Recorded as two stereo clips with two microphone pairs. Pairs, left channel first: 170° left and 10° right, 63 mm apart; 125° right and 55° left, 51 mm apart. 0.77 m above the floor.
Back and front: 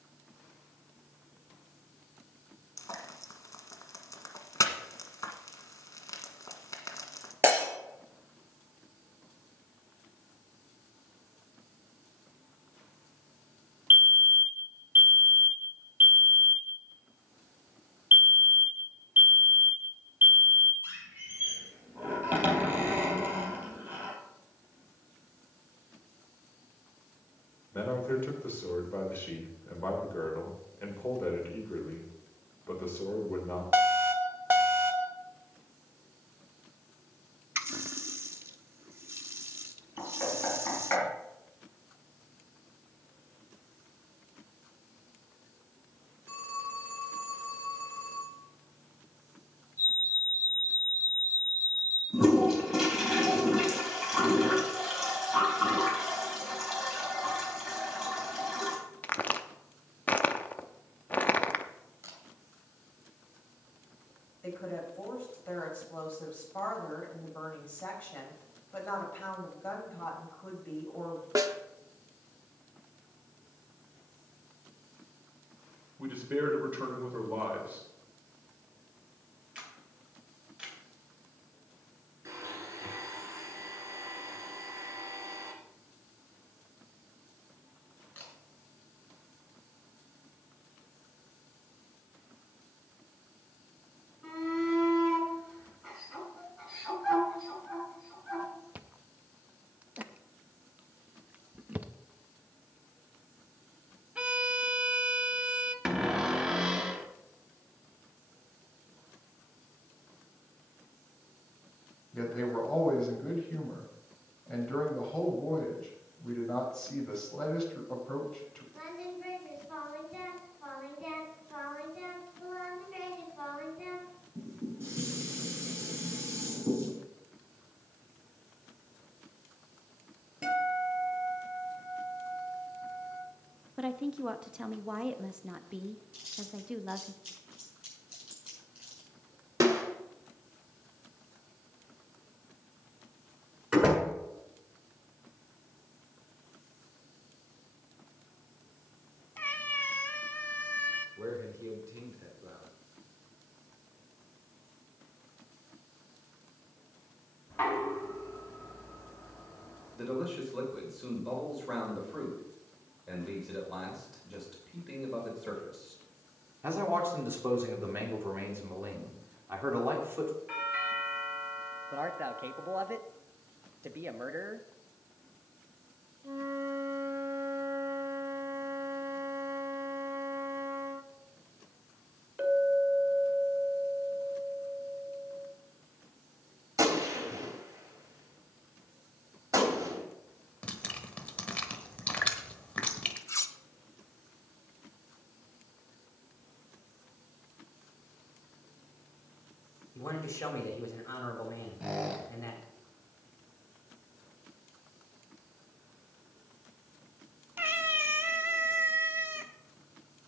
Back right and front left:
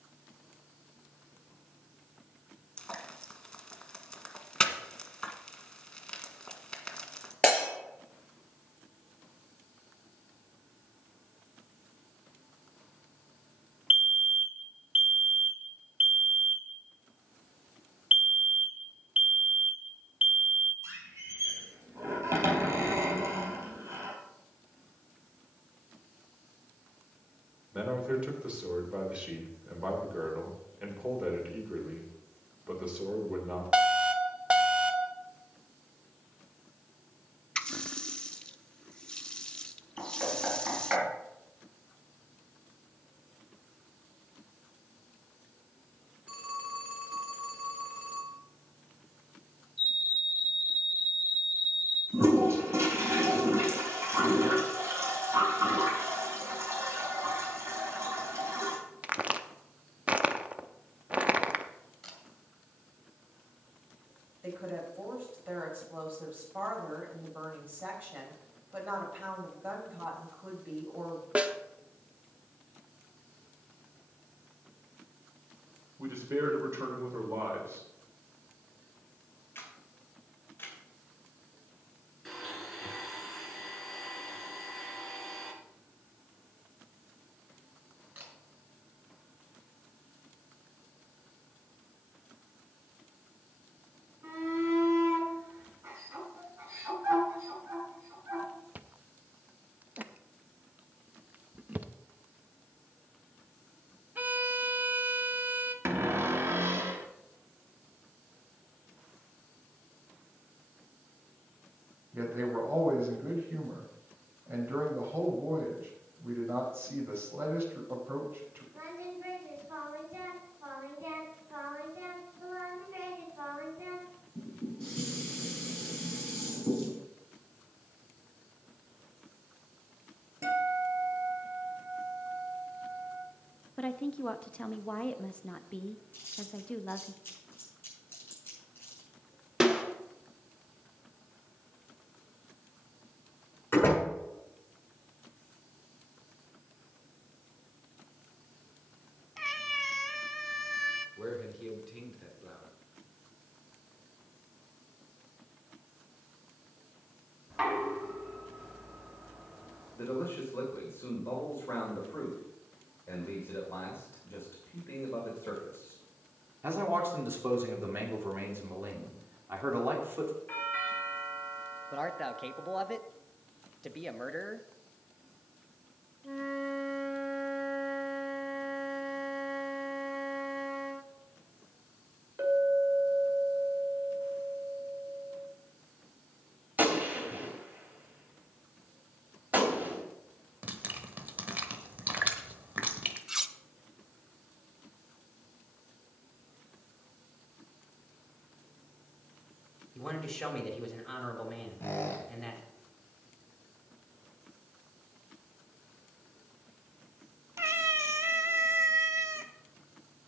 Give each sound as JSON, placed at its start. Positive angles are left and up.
{"t": 2.8, "sound": "frying", "azimuth_deg": 165, "distance_m": 1.5}
{"t": 7.4, "sound": "breaking glass", "azimuth_deg": -55, "distance_m": 5.0}
{"t": 13.9, "sound": "a fire alarm", "azimuth_deg": 10, "distance_m": 1.6}
{"t": 20.8, "sound": "a squeak", "azimuth_deg": 45, "distance_m": 4.0}
{"t": 27.7, "sound": "a man speaking", "azimuth_deg": 120, "distance_m": 3.5}
{"t": 33.7, "sound": "an alarm", "azimuth_deg": 5, "distance_m": 1.1}
{"t": 37.5, "sound": "a running tap", "azimuth_deg": -50, "distance_m": 0.7}
{"t": 40.0, "sound": "knocking", "azimuth_deg": 115, "distance_m": 5.0}
{"t": 46.3, "sound": "a phone ringing", "azimuth_deg": 120, "distance_m": 4.0}
{"t": 49.8, "sound": "a fire alarm", "azimuth_deg": -40, "distance_m": 4.0}
{"t": 52.1, "sound": "a toilet flushing", "azimuth_deg": 75, "distance_m": 4.0}
{"t": 59.0, "sound": "a crack", "azimuth_deg": 110, "distance_m": 0.6}
{"t": 62.0, "sound": "a camera shutter", "azimuth_deg": -40, "distance_m": 2.5}
{"t": 64.4, "sound": "a woman speaking", "azimuth_deg": 105, "distance_m": 4.5}
{"t": 71.3, "sound": "a snare drum", "azimuth_deg": -5, "distance_m": 0.8}
{"t": 76.0, "sound": "a man speaking", "azimuth_deg": 50, "distance_m": 3.0}
{"t": 79.5, "sound": "a camera shutter", "azimuth_deg": -85, "distance_m": 3.0}
{"t": 82.2, "sound": "a blender", "azimuth_deg": -40, "distance_m": 2.5}
{"t": 88.2, "sound": "a camera shutter", "azimuth_deg": 110, "distance_m": 4.0}
{"t": 94.2, "sound": "a shout", "azimuth_deg": 80, "distance_m": 7.0}
{"t": 98.8, "sound": "chewing", "azimuth_deg": 35, "distance_m": 0.6}
{"t": 104.2, "sound": "a violin", "azimuth_deg": 50, "distance_m": 0.7}
{"t": 105.8, "sound": "a cupboard door", "azimuth_deg": 70, "distance_m": 1.3}
{"t": 112.1, "sound": "a man speaking", "azimuth_deg": 95, "distance_m": 5.0}
{"t": 118.7, "sound": "singing", "azimuth_deg": 75, "distance_m": 5.5}
{"t": 124.3, "sound": "dishes clattering", "azimuth_deg": -55, "distance_m": 5.0}
{"t": 130.4, "sound": "a guitar", "azimuth_deg": 65, "distance_m": 3.0}
{"t": 133.8, "sound": "a woman speaking", "azimuth_deg": -75, "distance_m": 0.7}
{"t": 136.1, "sound": "chewing", "azimuth_deg": -75, "distance_m": 7.0}
{"t": 139.6, "sound": "a snare drum", "azimuth_deg": -20, "distance_m": 1.9}
{"t": 143.7, "sound": "a door slam", "azimuth_deg": -80, "distance_m": 7.0}
{"t": 149.4, "sound": "a cat meowing", "azimuth_deg": 150, "distance_m": 0.7}
{"t": 151.2, "sound": "a man speaking", "azimuth_deg": -35, "distance_m": 2.5}
{"t": 157.5, "sound": "knocking", "azimuth_deg": 120, "distance_m": 4.5}
{"t": 159.9, "sound": "a man speaking", "azimuth_deg": -95, "distance_m": 2.5}
{"t": 166.6, "sound": "a man speaking", "azimuth_deg": 30, "distance_m": 2.5}
{"t": 170.5, "sound": "a doorbell", "azimuth_deg": -75, "distance_m": 3.5}
{"t": 171.9, "sound": "a man speaking", "azimuth_deg": -40, "distance_m": 0.7}
{"t": 176.2, "sound": "a flute", "azimuth_deg": -25, "distance_m": 0.6}
{"t": 182.4, "sound": "a clink", "azimuth_deg": 50, "distance_m": 1.9}
{"t": 186.8, "sound": "a gunshot", "azimuth_deg": 5, "distance_m": 3.0}
{"t": 190.6, "sound": "dripping", "azimuth_deg": 105, "distance_m": 1.1}
{"t": 193.3, "sound": "cutlery clinking", "azimuth_deg": 135, "distance_m": 0.6}
{"t": 199.9, "sound": "a man speaking", "azimuth_deg": 155, "distance_m": 2.5}
{"t": 201.8, "sound": "a squeak", "azimuth_deg": -85, "distance_m": 2.5}
{"t": 207.6, "sound": "a cat meowing", "azimuth_deg": 40, "distance_m": 0.8}